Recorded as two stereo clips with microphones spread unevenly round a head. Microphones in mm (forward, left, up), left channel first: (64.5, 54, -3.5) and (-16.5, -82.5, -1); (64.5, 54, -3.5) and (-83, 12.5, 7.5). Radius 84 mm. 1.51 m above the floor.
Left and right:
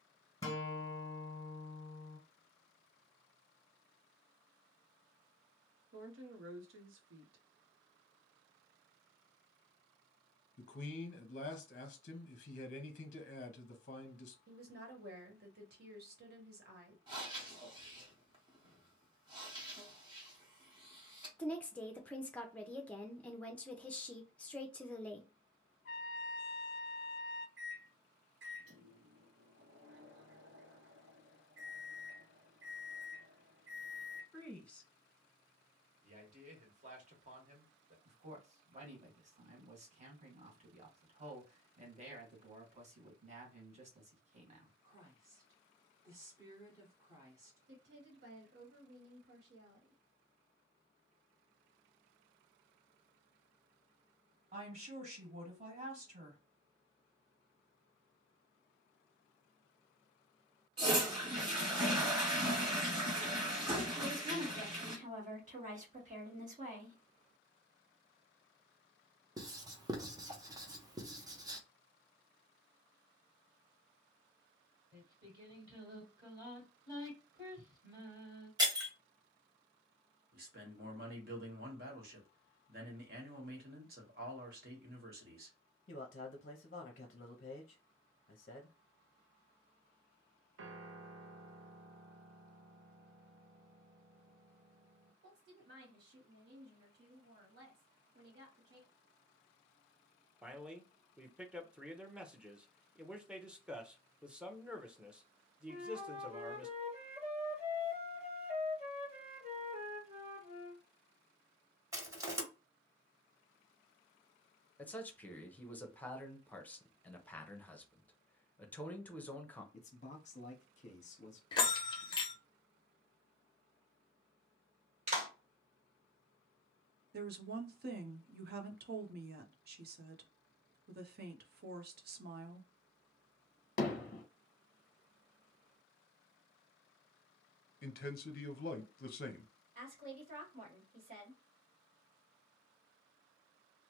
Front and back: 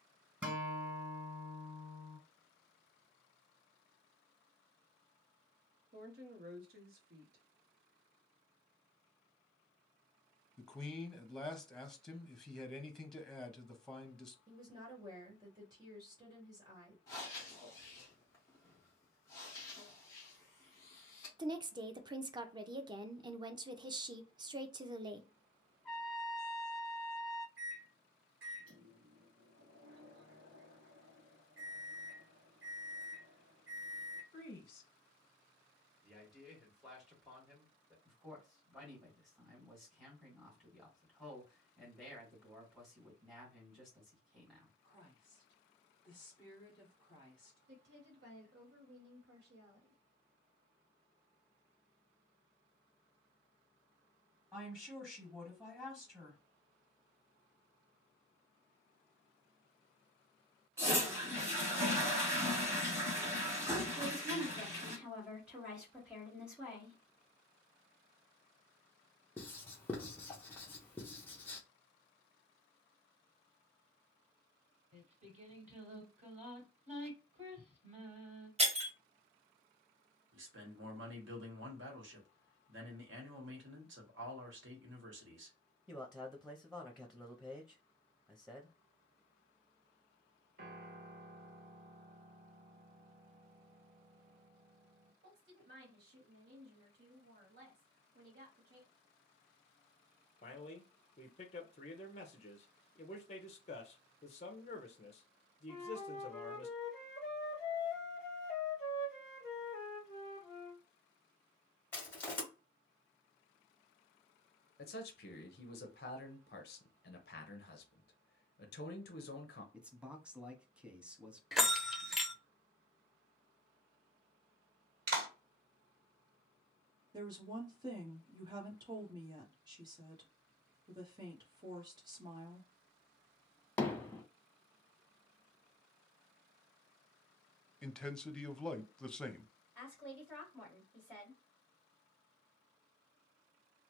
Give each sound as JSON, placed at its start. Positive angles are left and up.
{"t": 0.4, "sound": "a guitar", "azimuth_deg": 125, "distance_m": 1.6}
{"t": 5.9, "sound": "a woman speaking", "azimuth_deg": -125, "distance_m": 0.8}
{"t": 10.6, "sound": "a man speaking", "azimuth_deg": 105, "distance_m": 0.7}
{"t": 14.5, "sound": "a woman speaking", "azimuth_deg": -95, "distance_m": 1.3}
{"t": 17.1, "sound": "breathing", "azimuth_deg": -60, "distance_m": 1.2}
{"t": 21.4, "sound": "a woman speaking", "azimuth_deg": 140, "distance_m": 0.6}
{"t": 25.9, "sound": "a trumpet", "azimuth_deg": 105, "distance_m": 0.7}
{"t": 27.6, "sound": "a microwave", "azimuth_deg": -150, "distance_m": 1.0}
{"t": 34.3, "sound": "a woman speaking", "azimuth_deg": -25, "distance_m": 1.5}
{"t": 36.0, "sound": "a man speaking", "azimuth_deg": -75, "distance_m": 1.6}
{"t": 38.0, "sound": "a man speaking", "azimuth_deg": -75, "distance_m": 1.8}
{"t": 44.8, "sound": "a woman speaking", "azimuth_deg": -60, "distance_m": 1.3}
{"t": 47.7, "sound": "a woman speaking", "azimuth_deg": -150, "distance_m": 1.3}
{"t": 54.5, "sound": "a woman speaking", "azimuth_deg": -75, "distance_m": 1.8}
{"t": 60.8, "sound": "a toilet flushing", "azimuth_deg": -120, "distance_m": 1.5}
{"t": 64.0, "sound": "a woman speaking", "azimuth_deg": -80, "distance_m": 1.5}
{"t": 69.4, "sound": "writing", "azimuth_deg": -65, "distance_m": 0.8}
{"t": 74.9, "sound": "singing", "azimuth_deg": -175, "distance_m": 1.8}
{"t": 78.6, "sound": "breaking glass", "azimuth_deg": 180, "distance_m": 1.0}
{"t": 80.3, "sound": "a man speaking", "azimuth_deg": -160, "distance_m": 1.3}
{"t": 85.9, "sound": "a man speaking", "azimuth_deg": 105, "distance_m": 0.6}
{"t": 90.6, "sound": "a piano", "azimuth_deg": -120, "distance_m": 0.6}
{"t": 95.2, "sound": "a woman speaking", "azimuth_deg": -150, "distance_m": 1.3}
{"t": 100.4, "sound": "a man speaking", "azimuth_deg": -35, "distance_m": 0.8}
{"t": 105.7, "sound": "a flute", "azimuth_deg": -75, "distance_m": 1.4}
{"t": 111.9, "sound": "crushing", "azimuth_deg": -60, "distance_m": 1.7}
{"t": 114.8, "sound": "a man speaking", "azimuth_deg": -20, "distance_m": 0.8}
{"t": 119.7, "sound": "a man speaking", "azimuth_deg": 110, "distance_m": 0.8}
{"t": 121.5, "sound": "a bell", "azimuth_deg": 110, "distance_m": 0.6}
{"t": 125.1, "sound": "a clap", "azimuth_deg": -170, "distance_m": 1.4}
{"t": 127.1, "sound": "a woman speaking", "azimuth_deg": -100, "distance_m": 0.7}
{"t": 133.8, "sound": "hammering", "azimuth_deg": 95, "distance_m": 0.7}
{"t": 137.8, "sound": "a man speaking", "azimuth_deg": 100, "distance_m": 0.6}
{"t": 139.8, "sound": "a woman speaking", "azimuth_deg": -85, "distance_m": 1.5}